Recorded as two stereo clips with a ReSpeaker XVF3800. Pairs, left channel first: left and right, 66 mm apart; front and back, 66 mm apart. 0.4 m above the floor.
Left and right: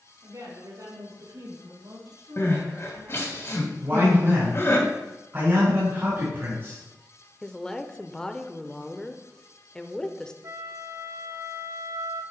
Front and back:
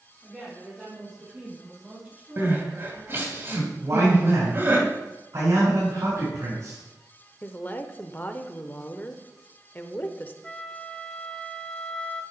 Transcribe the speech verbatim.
Abbiamo vedendo sto film, non ci sono Why man? I am an unhappy prince. His legs and body grew longer, and with this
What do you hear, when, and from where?
0.2 s a woman speaking: 115° right, 4.5 m
2.4 s crying: 135° left, 2.5 m
3.8 s a man speaking: 150° right, 5.5 m
7.4 s a woman speaking: 25° left, 0.9 m
10.4 s a flute: 75° right, 0.6 m